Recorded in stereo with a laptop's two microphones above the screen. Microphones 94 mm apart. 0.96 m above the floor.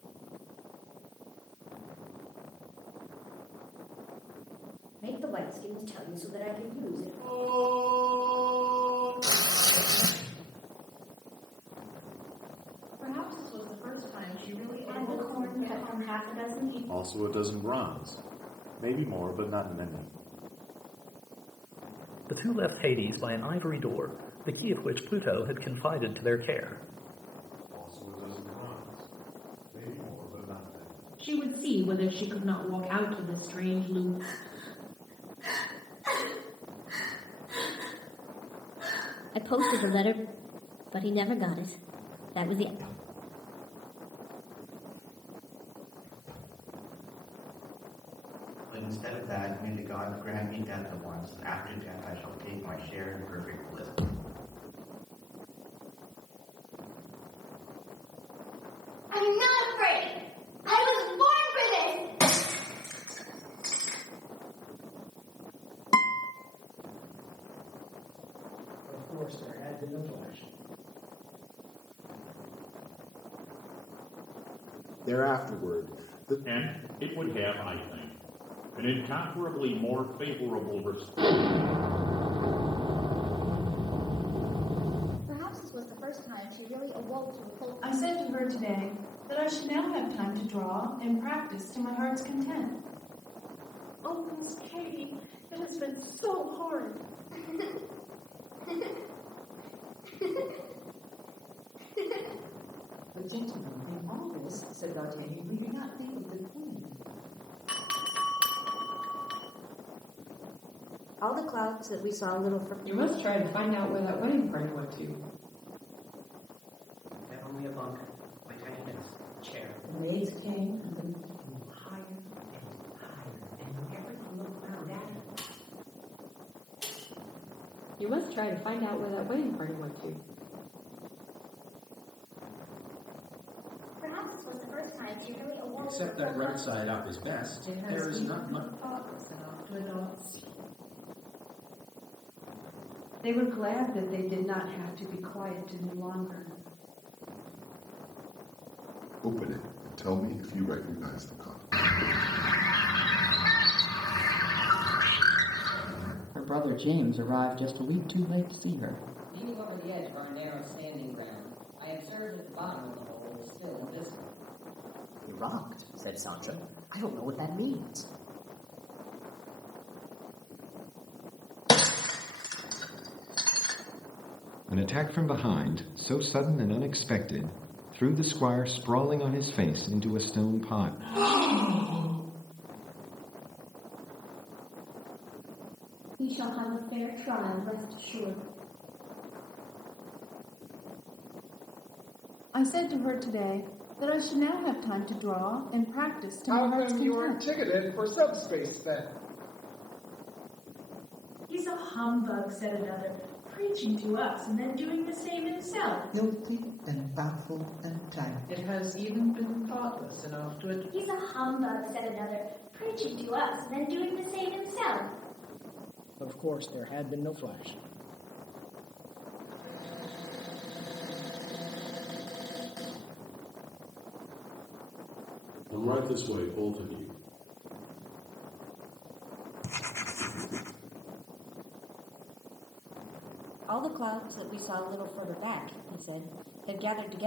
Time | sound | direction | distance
5.0 | a woman speaking | 20° left (ahead or behind) | 2 m
7.2 | singing | 80° right | 1.6 m
9.2 | tearing paper | 50° right (ahead or behind) | 1.2 m
13.0 | a woman speaking | 15° right (ahead or behind) | 4 m
14.9 | a woman speaking | 15° right (ahead or behind) | 4.5 m
16.9 | a man speaking | 60° right (ahead or behind) | 0.7 m
22.3 | a man speaking | 20° left (ahead or behind) | 0.8 m
27.7 | a man speaking | 40° right (ahead or behind) | 3 m
31.2 | a woman speaking | 15° left (ahead or behind) | 1.5 m
34.2 | crying | 5° right (ahead or behind) | 5 m
39.4 | a woman speaking | 75° left (ahead or behind) | 0.7 m
42.8 | a drawer | 15° right (ahead or behind) | 6.5 m
48.7 | a man speaking | 35° left (ahead or behind) | 3.5 m
54.0 | a thud | 80° right | 1.5 m
59.1 | a shout | centre (ahead or behind) | 6.5 m
62.2 | breaking glass | 25° left (ahead or behind) | 3.5 m
65.9 | a guitar | 45° left (ahead or behind) | 0.6 m
68.9 | a man speaking | 5° left (ahead or behind) | 4.5 m
75.1 | a man speaking | 35° left (ahead or behind) | 1.0 m
76.5 | a man speaking | 20° left (ahead or behind) | 1.1 m
81.2 | an explosion | 60° right (ahead or behind) | 0.8 m
85.3 | a woman speaking | 50° right (ahead or behind) | 1.9 m
87.8 | a woman speaking | 35° left (ahead or behind) | 4 m
94.0 | a woman speaking | 20° left (ahead or behind) | 2.5 m
97.3 | a giggle | 40° left (ahead or behind) | 3 m
103.1 | a woman speaking | 40° right (ahead or behind) | 2.5 m
107.7 | a doorbell | 10° right (ahead or behind) | 1.1 m
111.2 | a woman speaking | 35° left (ahead or behind) | 1.0 m
112.8 | a woman speaking | 50° left (ahead or behind) | 2 m
117.3 | a man speaking | 5° left (ahead or behind) | 3.5 m
119.9 | a woman speaking | 35° right (ahead or behind) | 3.5 m
121.2 | a woman speaking | 15° left (ahead or behind) | 6 m
125.4 | a pop | centre (ahead or behind) | 2.5 m
128.0 | a woman speaking | 75° left (ahead or behind) | 1.5 m
134.0 | a woman speaking | 20° right (ahead or behind) | 3.5 m
135.8 | a man speaking | 70° right (ahead or behind) | 2 m
137.6 | a woman speaking | 10° right (ahead or behind) | 5.5 m
140.2 | whispering | 60° left (ahead or behind) | 1.7 m
143.2 | a woman speaking | 10° left (ahead or behind) | 3.5 m
149.2 | a man speaking | 40° left (ahead or behind) | 1.4 m
151.7 | a bird | 40° left (ahead or behind) | 0.7 m
156.3 | a man speaking | 60° right (ahead or behind) | 1.1 m
159.3 | a man speaking | 80° right | 3 m
165.3 | a man speaking | 40° right (ahead or behind) | 1.0 m
171.7 | breaking glass | 50° left (ahead or behind) | 1.2 m
174.7 | a man speaking | 10° right (ahead or behind) | 0.9 m
181.0 | a gasp | 5° right (ahead or behind) | 3 m
186.2 | a woman speaking | 60° right (ahead or behind) | 2 m
192.5 | a woman speaking | 55° left (ahead or behind) | 1.4 m
196.5 | a woman speaking | 50° left (ahead or behind) | 2 m
201.5 | a woman speaking | 30° left (ahead or behind) | 5 m
206.1 | a woman speaking | 40° right (ahead or behind) | 1.7 m
208.5 | a woman speaking | 10° left (ahead or behind) | 4 m
210.9 | a woman speaking | 5° left (ahead or behind) | 3.5 m
216.2 | a man speaking | 65° left (ahead or behind) | 0.6 m
219.4 | a cupboard door | 30° left (ahead or behind) | 4 m
225.7 | a man speaking | 80° right | 3.5 m
229.6 | writing | 30° left (ahead or behind) | 0.6 m
233.7 | a woman speaking | 70° right (ahead or behind) | 0.9 m